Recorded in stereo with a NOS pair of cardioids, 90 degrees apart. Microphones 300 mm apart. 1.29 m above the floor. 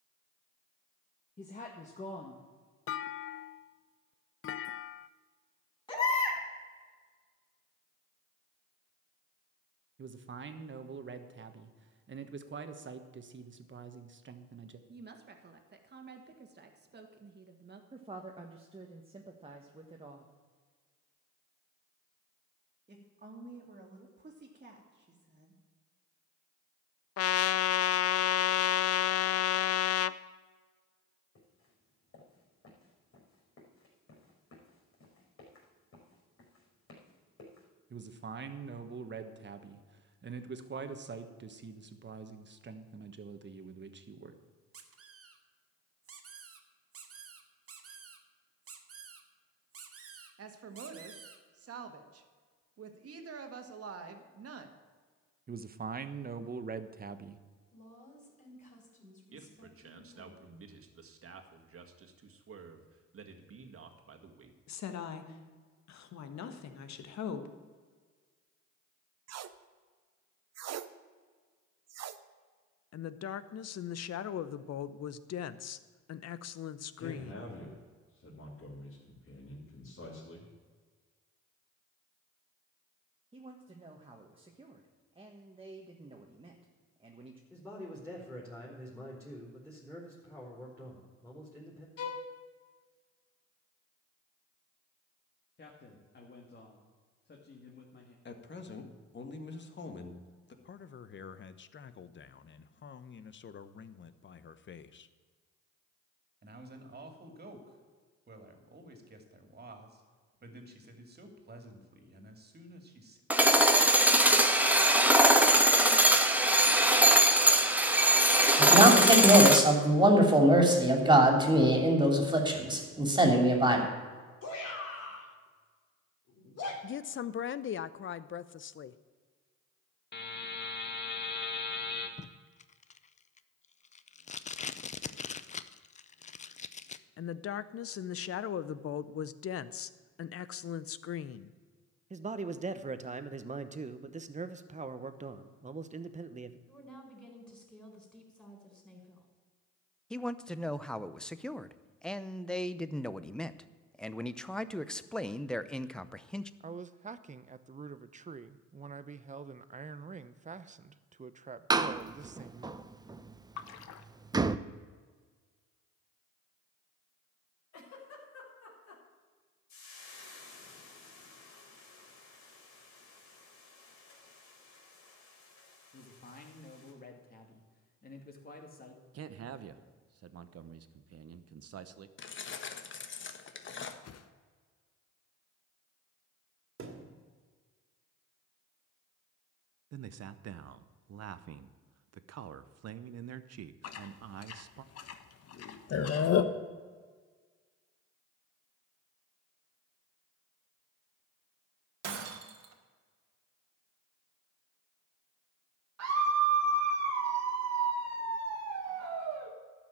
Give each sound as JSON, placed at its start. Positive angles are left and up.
{"t": 1.4, "sound": "a woman speaking", "azimuth_deg": 25, "distance_m": 1.6}
{"t": 2.9, "sound": "a clunk", "azimuth_deg": 45, "distance_m": 0.5}
{"t": 5.9, "sound": "a baby crying", "azimuth_deg": 15, "distance_m": 4.0}
{"t": 10.0, "sound": "a man speaking", "azimuth_deg": -40, "distance_m": 1.4}
{"t": 14.9, "sound": "a woman speaking", "azimuth_deg": -35, "distance_m": 1.8}
{"t": 17.9, "sound": "a woman speaking", "azimuth_deg": -20, "distance_m": 1.3}
{"t": 22.9, "sound": "a woman speaking", "azimuth_deg": -25, "distance_m": 2.0}
{"t": 27.2, "sound": "a trumpet", "azimuth_deg": 55, "distance_m": 0.5}
{"t": 31.4, "sound": "footsteps", "azimuth_deg": 50, "distance_m": 4.5}
{"t": 37.9, "sound": "a man speaking", "azimuth_deg": -40, "distance_m": 1.4}
{"t": 44.7, "sound": "a squeak", "azimuth_deg": -50, "distance_m": 1.6}
{"t": 50.4, "sound": "a woman speaking", "azimuth_deg": -55, "distance_m": 1.8}
{"t": 55.5, "sound": "a man speaking", "azimuth_deg": -30, "distance_m": 1.0}
{"t": 57.7, "sound": "a woman speaking", "azimuth_deg": 25, "distance_m": 4.5}
{"t": 59.3, "sound": "a man speaking", "azimuth_deg": -50, "distance_m": 1.9}
{"t": 64.7, "sound": "a woman speaking", "azimuth_deg": 65, "distance_m": 1.4}
{"t": 69.3, "sound": "tape being pulled", "azimuth_deg": -65, "distance_m": 0.7}
{"t": 72.9, "sound": "a woman speaking", "azimuth_deg": 60, "distance_m": 0.8}
{"t": 77.0, "sound": "a man speaking", "azimuth_deg": 50, "distance_m": 3.5}
{"t": 83.3, "sound": "a man speaking", "azimuth_deg": -20, "distance_m": 1.5}
{"t": 87.5, "sound": "a man speaking", "azimuth_deg": 5, "distance_m": 3.5}
{"t": 92.0, "sound": "a violin", "azimuth_deg": 55, "distance_m": 1.9}
{"t": 95.6, "sound": "a man speaking", "azimuth_deg": 35, "distance_m": 1.9}
{"t": 98.2, "sound": "a man speaking", "azimuth_deg": 40, "distance_m": 1.9}
{"t": 100.6, "sound": "a man speaking", "azimuth_deg": 40, "distance_m": 0.9}
{"t": 106.4, "sound": "a man speaking", "azimuth_deg": -35, "distance_m": 2.5}
{"t": 113.3, "sound": "hammering", "azimuth_deg": -5, "distance_m": 1.1}
{"t": 118.6, "sound": "a man speaking", "azimuth_deg": -15, "distance_m": 3.0}
{"t": 124.4, "sound": "a shout", "azimuth_deg": 55, "distance_m": 3.5}
{"t": 126.8, "sound": "a woman speaking", "azimuth_deg": 45, "distance_m": 0.6}
{"t": 130.1, "sound": "a buzzer", "azimuth_deg": 35, "distance_m": 1.7}
{"t": 132.2, "sound": "tape being pulled", "azimuth_deg": 25, "distance_m": 0.5}
{"t": 137.2, "sound": "a woman speaking", "azimuth_deg": 50, "distance_m": 0.7}
{"t": 142.1, "sound": "a man speaking", "azimuth_deg": -25, "distance_m": 1.0}
{"t": 146.7, "sound": "a woman speaking", "azimuth_deg": 5, "distance_m": 4.5}
{"t": 150.1, "sound": "a man speaking", "azimuth_deg": 5, "distance_m": 0.7}
{"t": 156.6, "sound": "a man speaking", "azimuth_deg": -25, "distance_m": 0.7}
{"t": 161.7, "sound": "a door slam", "azimuth_deg": -15, "distance_m": 0.5}
{"t": 163.6, "sound": "a splash", "azimuth_deg": 65, "distance_m": 0.8}
{"t": 167.7, "sound": "a giggle", "azimuth_deg": 65, "distance_m": 3.5}
{"t": 169.7, "sound": "frying", "azimuth_deg": 60, "distance_m": 4.0}
{"t": 175.9, "sound": "a man speaking", "azimuth_deg": 30, "distance_m": 2.5}
{"t": 179.1, "sound": "a man speaking", "azimuth_deg": -55, "distance_m": 1.0}
{"t": 182.2, "sound": "keys jangling", "azimuth_deg": 40, "distance_m": 1.2}
{"t": 184.0, "sound": "a whoosh", "azimuth_deg": 60, "distance_m": 0.8}
{"t": 186.8, "sound": "a thud", "azimuth_deg": -50, "distance_m": 2.0}
{"t": 189.9, "sound": "a man speaking", "azimuth_deg": -60, "distance_m": 0.8}
{"t": 193.8, "sound": "chewing", "azimuth_deg": 55, "distance_m": 1.0}
{"t": 202.0, "sound": "breaking glass", "azimuth_deg": -70, "distance_m": 1.7}
{"t": 206.0, "sound": "a scream", "azimuth_deg": -65, "distance_m": 1.8}